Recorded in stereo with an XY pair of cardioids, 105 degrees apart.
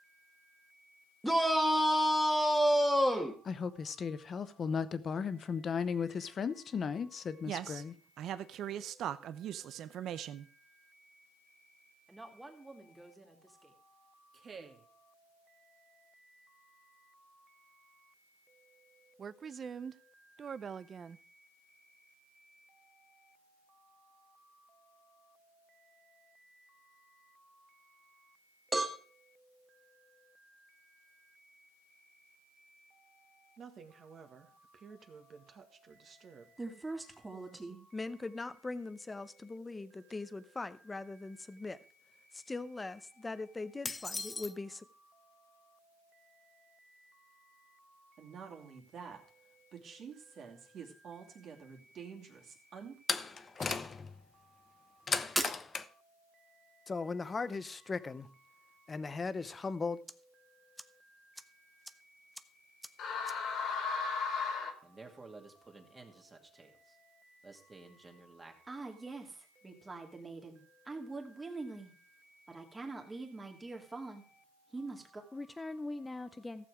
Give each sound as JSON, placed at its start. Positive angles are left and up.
{"t": 1.2, "sound": "a shout", "azimuth_deg": 5, "distance_m": 1.6}
{"t": 3.5, "sound": "a woman speaking", "azimuth_deg": 50, "distance_m": 0.8}
{"t": 7.5, "sound": "a man speaking", "azimuth_deg": -65, "distance_m": 0.6}
{"t": 12.1, "sound": "a woman speaking", "azimuth_deg": -5, "distance_m": 2.5}
{"t": 14.3, "sound": "a woman speaking", "azimuth_deg": -40, "distance_m": 2.0}
{"t": 19.2, "sound": "a woman speaking", "azimuth_deg": -35, "distance_m": 0.5}
{"t": 28.7, "sound": "a cowbell", "azimuth_deg": -15, "distance_m": 1.8}
{"t": 33.6, "sound": "a woman speaking", "azimuth_deg": -45, "distance_m": 1.8}
{"t": 36.6, "sound": "a woman speaking", "azimuth_deg": -10, "distance_m": 3.0}
{"t": 37.9, "sound": "a woman speaking", "azimuth_deg": 25, "distance_m": 0.7}
{"t": 43.9, "sound": "dishes clattering", "azimuth_deg": 25, "distance_m": 0.5}
{"t": 48.2, "sound": "a woman speaking", "azimuth_deg": -55, "distance_m": 2.5}
{"t": 53.1, "sound": "a door slam", "azimuth_deg": 35, "distance_m": 0.7}
{"t": 55.4, "sound": "breaking glass", "azimuth_deg": -5, "distance_m": 1.6}
{"t": 56.9, "sound": "a man speaking", "azimuth_deg": 35, "distance_m": 0.7}
{"t": 60.1, "sound": "ticking", "azimuth_deg": 0, "distance_m": 0.7}
{"t": 63.0, "sound": "a scream", "azimuth_deg": 70, "distance_m": 2.5}
{"t": 64.8, "sound": "a man speaking", "azimuth_deg": -20, "distance_m": 2.5}
{"t": 68.7, "sound": "a woman speaking", "azimuth_deg": -20, "distance_m": 2.5}
{"t": 75.3, "sound": "a woman speaking", "azimuth_deg": 20, "distance_m": 0.5}